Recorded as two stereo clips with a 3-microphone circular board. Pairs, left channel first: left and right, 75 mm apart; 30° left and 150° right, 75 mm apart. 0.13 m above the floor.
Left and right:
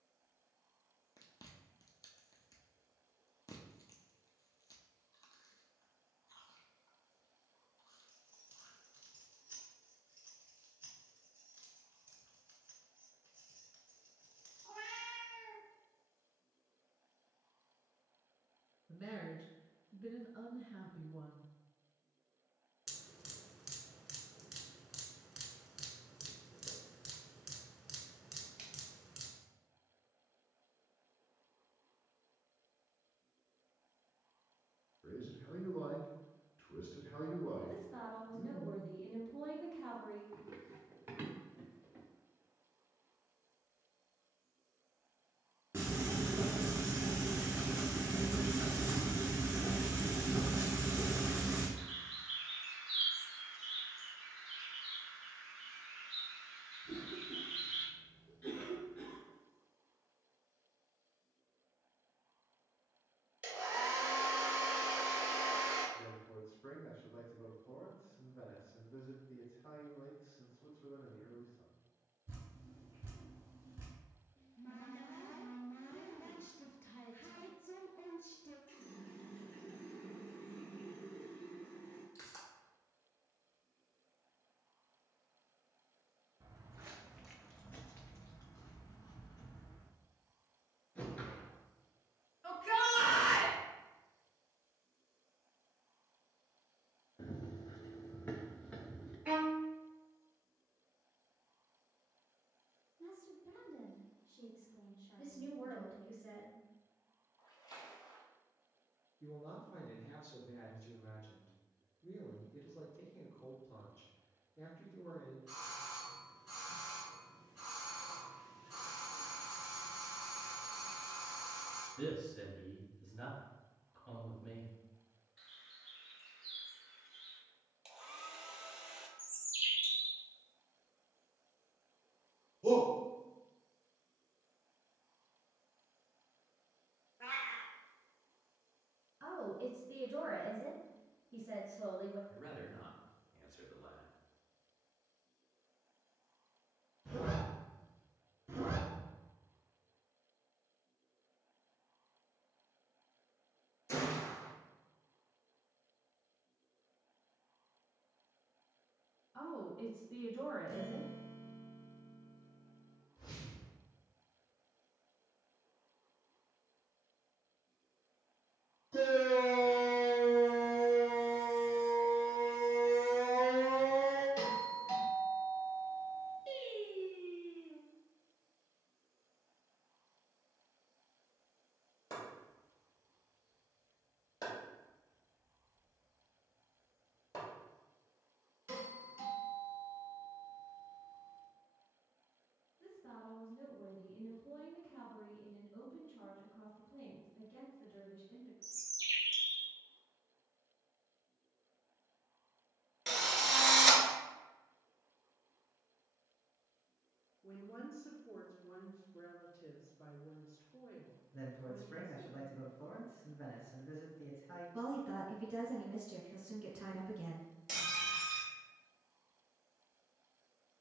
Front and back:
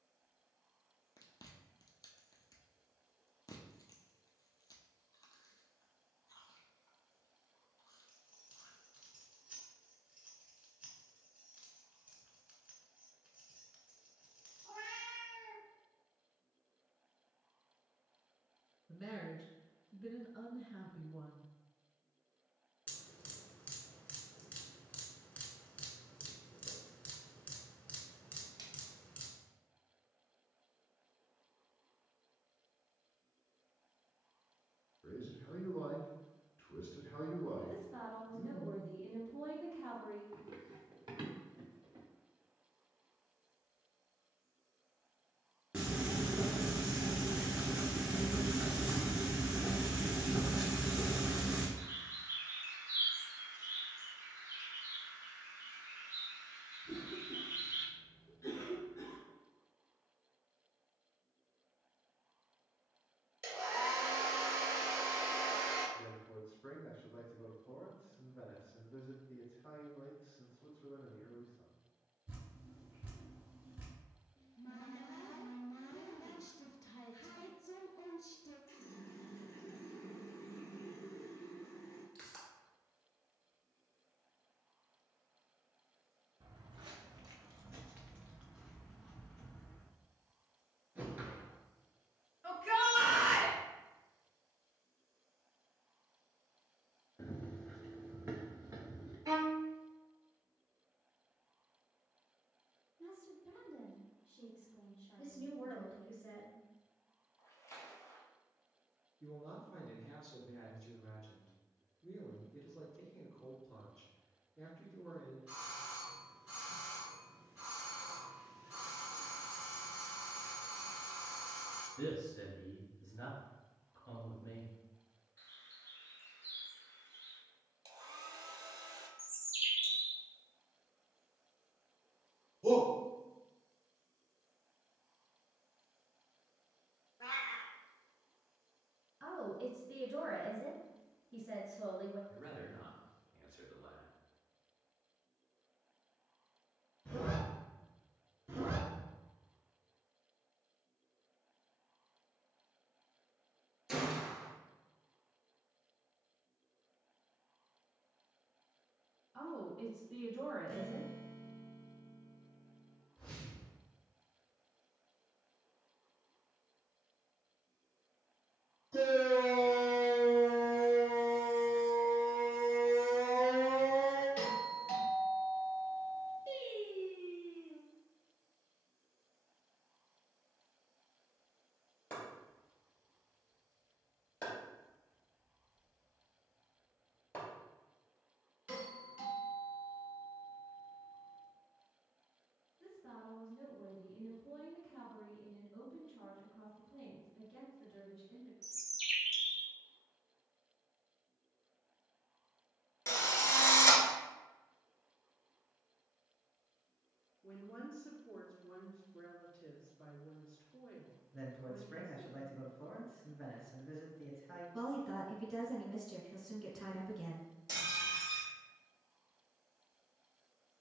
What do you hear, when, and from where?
1.2 s chewing: 60° left, 0.6 m
8.1 s keys jangling: 95° right, 0.9 m
14.6 s a cat meowing: straight behind, 1.5 m
18.9 s a woman speaking: 60° right, 1.1 m
22.9 s dripping: 10° right, 0.7 m
28.6 s a splash: 165° right, 0.8 m
35.0 s a man speaking: 60° left, 1.2 m
37.7 s a woman speaking: 175° left, 1.6 m
40.3 s running footsteps: 135° right, 1.1 m; by 42.0 s 170° right, 1.4 m
45.7 s frying: 95° right, 1.7 m
51.8 s a bird: 170° right, 1.4 m
56.9 s a cough: 35° left, 1.8 m
63.4 s a hair dryer: 150° right, 1.6 m
66.0 s a man speaking: 70° left, 1.7 m
72.3 s dripping: 120° right, 1.7 m
74.4 s a cupboard door: 40° left, 0.6 m
78.7 s a running tap: 40° left, 0.9 m
82.2 s a pop: 110° left, 1.3 m
86.4 s footsteps: 130° right, 0.8 m; by 89.8 s 115° left, 1.7 m
91.0 s a whoosh: 155° left, 0.9 m
92.4 s a shout: 165° left, 1.4 m
97.2 s running footsteps: 80° left, 0.6 m; by 99.2 s 175° left, 1.2 m
99.2 s a violin: 155° right, 0.7 m
103.0 s a woman speaking: 105° left, 1.9 m
105.2 s a woman speaking: 55° left, 1.2 m
107.4 s a splash: 80° left, 1.5 m
109.2 s a man speaking: 110° left, 1.6 m
115.5 s a doorbell: straight behind, 2.0 m
122.0 s a man speaking: 20° left, 1.3 m
125.4 s a bird: 10° left, 1.0 m
127.8 s a hair dryer: 170° right, 0.5 m
129.2 s a bird: 125° right, 0.6 m
132.6 s a shout: 145° right, 1.7 m
137.2 s a cat meowing: 40° left, 0.7 m
139.2 s a woman speaking: 95° right, 1.3 m
142.3 s a man speaking: 165° right, 1.8 m
147.1 s a zipper: 10° right, 1.3 m
148.5 s a zipper: 120° right, 0.5 m
153.9 s a gunshot: 130° left, 0.8 m
159.3 s a woman speaking: 135° left, 1.7 m
160.7 s a guitar: 110° left, 0.7 m
163.2 s a whoosh: 110° left, 2.0 m
168.9 s a shout: 135° right, 1.8 m
174.4 s a doorbell: 95° left, 2.0 m
176.5 s singing: straight behind, 1.6 m
182.1 s chopping: 90° left, 1.8 m
188.7 s a doorbell: 105° right, 1.7 m
192.8 s a woman speaking: 130° left, 1.6 m
198.6 s a bird: 65° right, 0.5 m
203.1 s a drill: straight ahead, 0.7 m
207.4 s a woman speaking: 105° left, 1.5 m
211.3 s a man speaking: 120° left, 1.3 m
214.7 s a woman speaking: 55° right, 1.3 m
217.7 s dishes clattering: 175° right, 1.5 m